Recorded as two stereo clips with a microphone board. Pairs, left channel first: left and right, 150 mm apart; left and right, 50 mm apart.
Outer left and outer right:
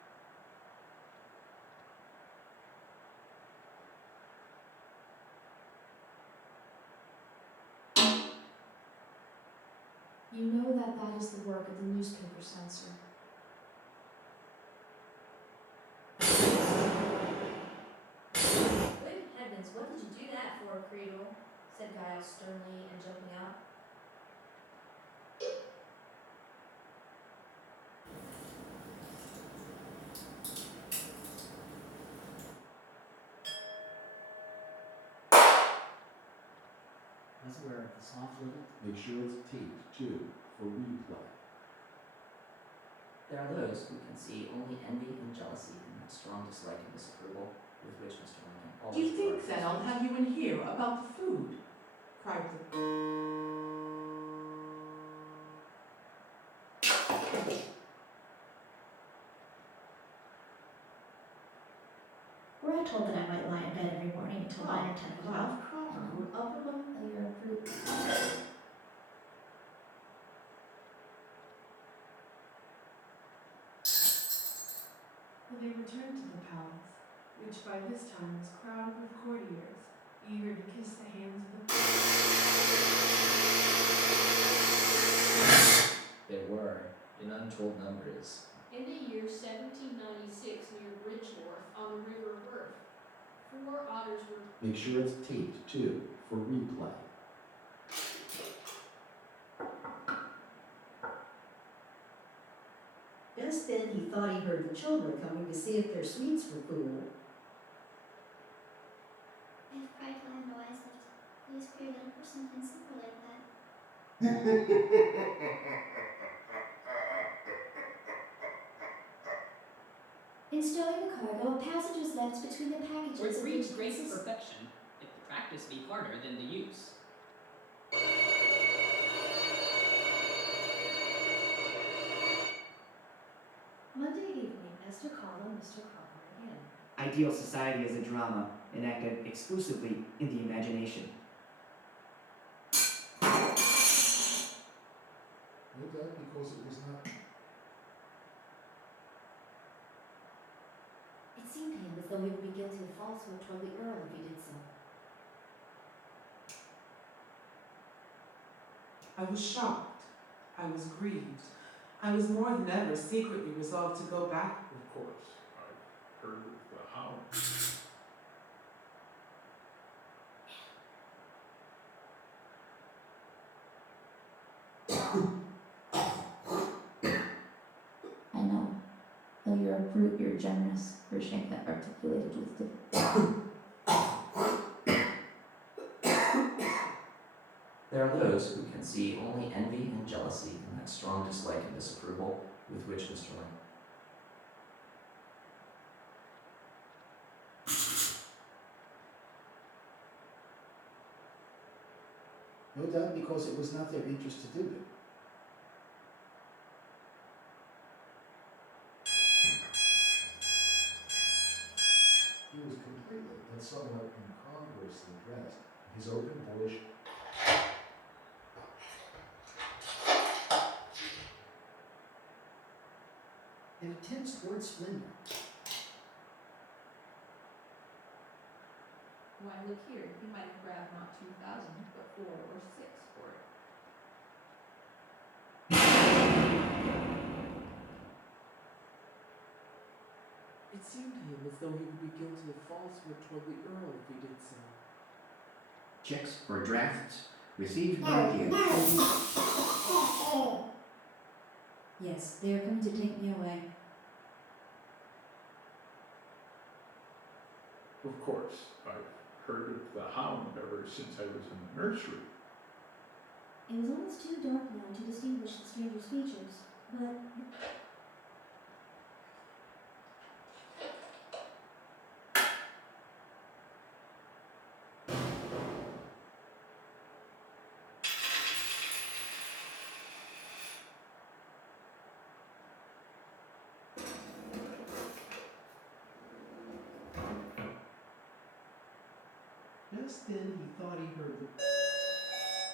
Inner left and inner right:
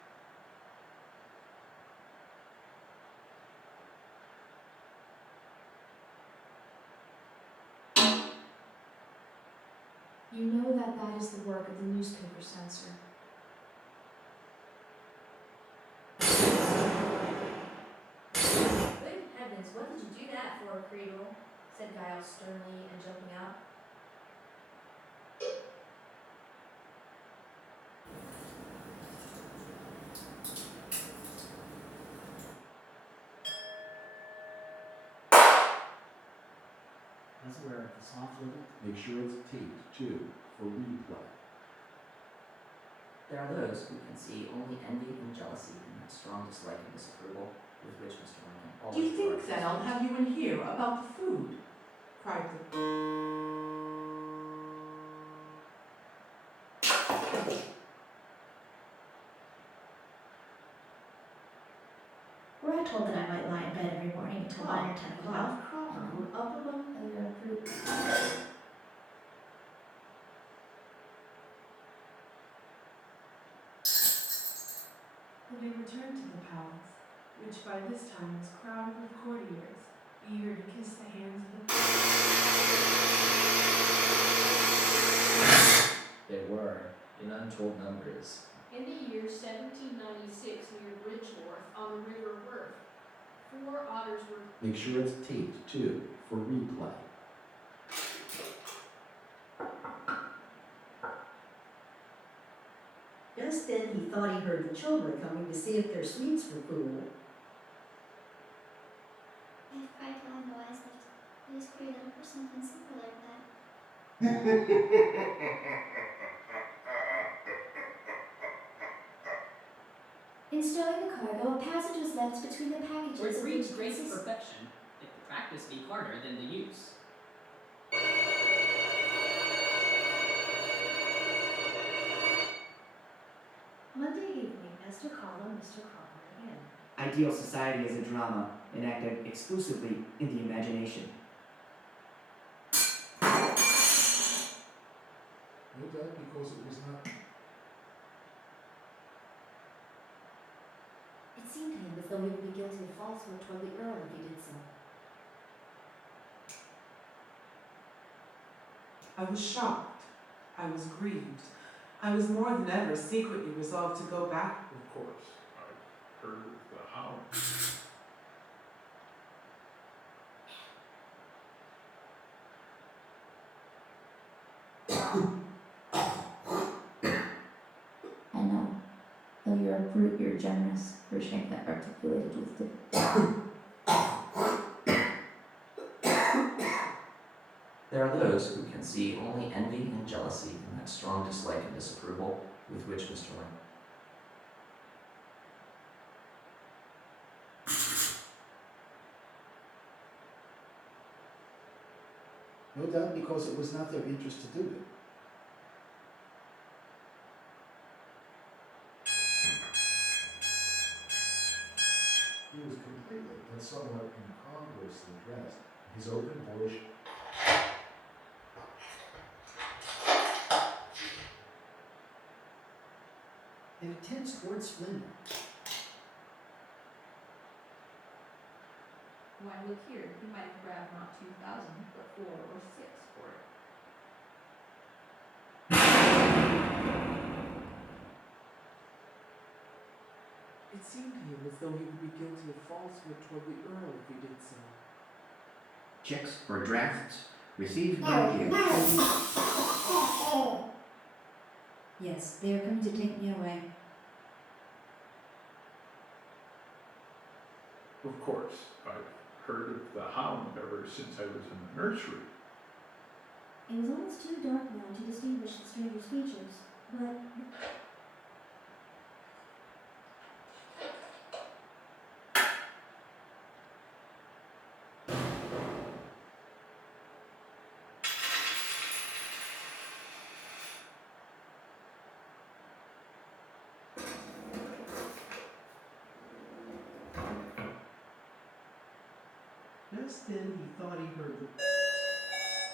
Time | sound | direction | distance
8.0 | a snare drum | 25° left (ahead or behind) | 1.8 m
10.3 | a woman speaking | 15° right (ahead or behind) | 1.4 m
16.2 | an explosion | 10° left (ahead or behind) | 0.6 m
19.0 | a woman speaking | 20° right (ahead or behind) | 1.9 m
25.4 | a cowbell | 40° left (ahead or behind) | 1.3 m
28.1 | a crack | 25° right (ahead or behind) | 2.0 m
33.4 | a clink | 15° left (ahead or behind) | 1.3 m
35.3 | a clap | 25° left (ahead or behind) | 0.9 m
37.4 | a man speaking | 25° left (ahead or behind) | 1.7 m
38.8 | a man speaking | 25° right (ahead or behind) | 1.5 m
43.3 | a man speaking | 5° right (ahead or behind) | 1.7 m
48.9 | a woman speaking | 20° left (ahead or behind) | 1.5 m
52.7 | a guitar | 15° left (ahead or behind) | 0.9 m
56.8 | breaking glass | 75° right (ahead or behind) | 0.8 m
62.6 | a woman speaking | 15° right (ahead or behind) | 1.5 m
64.6 | a woman speaking | 25° right (ahead or behind) | 1.4 m
65.9 | a woman speaking | 15° left (ahead or behind) | 1.7 m
67.7 | dishes clattering | 15° left (ahead or behind) | 1.6 m
73.8 | a bell | 5° right (ahead or behind) | 1.2 m
75.5 | a woman speaking | 10° left (ahead or behind) | 1.6 m
81.7 | a buzzer | 35° right (ahead or behind) | 1.0 m
86.3 | a man speaking | 5° right (ahead or behind) | 1.4 m
88.7 | a woman speaking | 35° left (ahead or behind) | 1.5 m
94.6 | a man speaking | 10° right (ahead or behind) | 1.7 m
97.9 | crushing | 30° left (ahead or behind) | 1.4 m
99.6 | knocking | 30° right (ahead or behind) | 1.4 m
103.4 | a woman speaking | 20° left (ahead or behind) | 1.5 m
109.7 | a woman speaking | 15° right (ahead or behind) | 1.5 m
114.2 | laughter | 30° right (ahead or behind) | 1.8 m
120.5 | a woman speaking | 30° right (ahead or behind) | 1.8 m
123.2 | a man speaking | 5° left (ahead or behind) | 1.7 m
127.9 | a violin | 25° left (ahead or behind) | 0.9 m
133.9 | a woman speaking | 25° left (ahead or behind) | 1.7 m
137.0 | a man speaking | 5° left (ahead or behind) | 1.4 m
142.7 | a clunk | 40° right (ahead or behind) | 0.6 m
145.7 | a man speaking | 30° right (ahead or behind) | 1.5 m
147.1 | tapping | 15° left (ahead or behind) | 0.8 m
151.4 | a woman speaking | 20° left (ahead or behind) | 1.7 m
156.5 | a finger snap | 25° right (ahead or behind) | 1.9 m
159.2 | a woman speaking | 20° right (ahead or behind) | 1.1 m
164.7 | a man speaking | 20° left (ahead or behind) | 1.8 m
167.3 | writing | 25° right (ahead or behind) | 1.3 m
170.5 | whispering | 10° left (ahead or behind) | 1.1 m
174.9 | throat clearing | 35° right (ahead or behind) | 1.1 m
178.3 | a woman speaking | 5° left (ahead or behind) | 1.1 m
182.9 | throat clearing | 15° left (ahead or behind) | 1.1 m
187.9 | a man speaking | 20° left (ahead or behind) | 1.2 m
197.7 | writing | 45° right (ahead or behind) | 0.6 m
202.7 | a man speaking | 25° left (ahead or behind) | 1.4 m
209.1 | an alarm clock | 35° right (ahead or behind) | 1.4 m
212.5 | a man speaking | 10° right (ahead or behind) | 1.8 m
217.1 | tearing paper | 30° right (ahead or behind) | 1.5 m
223.8 | a man speaking | 10° left (ahead or behind) | 1.7 m
225.2 | a camera shutter | 30° left (ahead or behind) | 0.6 m
229.4 | a woman speaking | 20° right (ahead or behind) | 1.1 m
235.7 | an explosion | 45° left (ahead or behind) | 0.6 m
240.7 | a woman speaking | 30° left (ahead or behind) | 1.8 m
246.0 | a man speaking | 30° right (ahead or behind) | 1.9 m
248.0 | a cough | 30° left (ahead or behind) | 1.3 m
252.0 | a woman speaking | 25° right (ahead or behind) | 1.7 m
258.0 | a man speaking | 30° right (ahead or behind) | 1.7 m
263.7 | a woman speaking | 35° left (ahead or behind) | 1.5 m
267.5 | tearing paper | 25° right (ahead or behind) | 2.0 m
272.4 | a clap | 20° left (ahead or behind) | 1.4 m
275.1 | an explosion | centre (ahead or behind) | 1.7 m
278.0 | a dropped coin | 35° right (ahead or behind) | 1.4 m
284.0 | a drawer | 55° right (ahead or behind) | 0.6 m
289.9 | a woman speaking | 25° right (ahead or behind) | 1.7 m
291.6 | a doorbell | 10° right (ahead or behind) | 1.4 m